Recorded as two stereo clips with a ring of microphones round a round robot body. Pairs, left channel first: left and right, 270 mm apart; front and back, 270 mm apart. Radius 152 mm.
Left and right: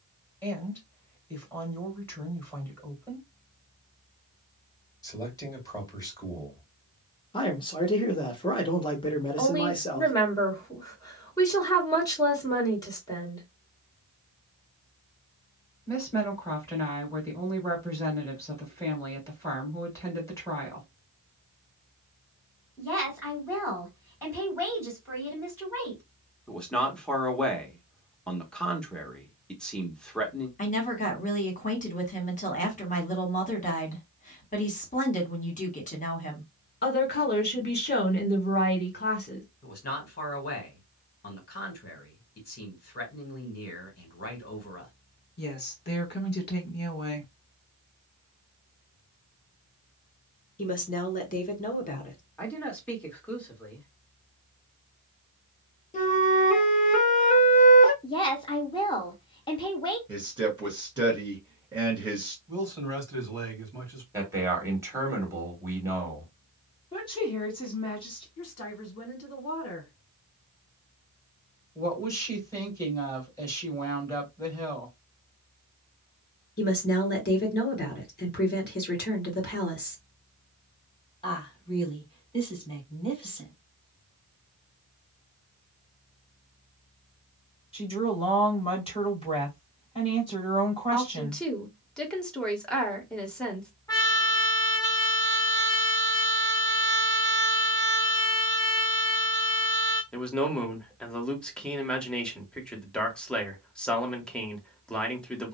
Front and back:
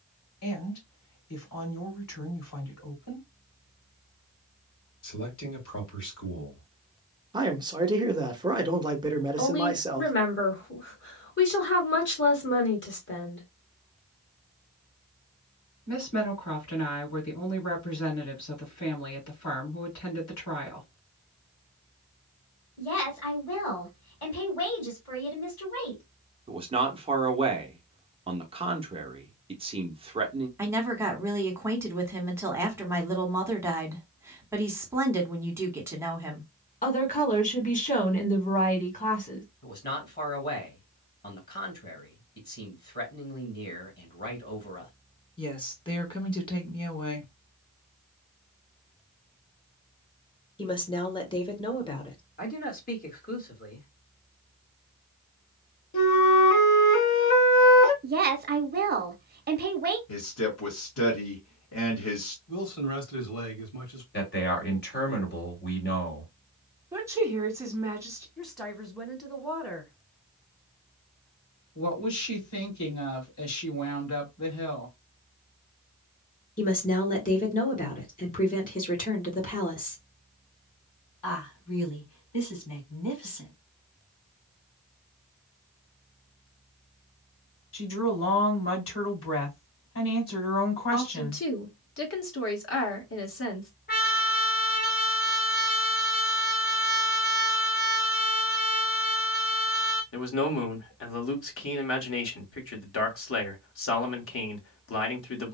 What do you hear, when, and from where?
0.4 s a woman speaking: 10° left, 2.5 m
5.0 s a man speaking: 15° left, 2.5 m
7.3 s a man speaking: 130° left, 0.8 m
9.4 s a woman speaking: 20° left, 1.8 m
15.9 s a woman speaking: 10° left, 2 m
22.8 s a woman speaking: 5° left, 2.5 m
26.5 s a man speaking: 170° left, 0.8 m
30.6 s a woman speaking: 110° left, 1.2 m
36.8 s a woman speaking: 50° left, 1.6 m
39.6 s a man speaking: 45° left, 1.6 m
45.4 s a woman speaking: 65° left, 1.4 m
50.6 s a woman speaking: 60° left, 1.0 m
52.4 s a man speaking: 10° left, 1.3 m
55.9 s a flute: 25° left, 0.9 m
58.0 s a woman speaking: 155° left, 0.9 m
60.1 s a man speaking: 10° right, 2.0 m
62.5 s a man speaking: 10° left, 2.5 m
64.1 s a man speaking: 15° right, 1.7 m
66.9 s a woman speaking: 120° left, 1.4 m
68.4 s a woman speaking: 75° left, 1.1 m
71.8 s a woman speaking: 10° left, 2.5 m
76.6 s a woman speaking: 50° left, 1.9 m
81.2 s a woman speaking: 20° left, 2 m
87.7 s a woman speaking: 25° left, 2.5 m
90.9 s a woman speaking: 5° left, 1.3 m
93.9 s a trumpet: 25° left, 1.2 m
100.1 s a man speaking: 5° left, 1.2 m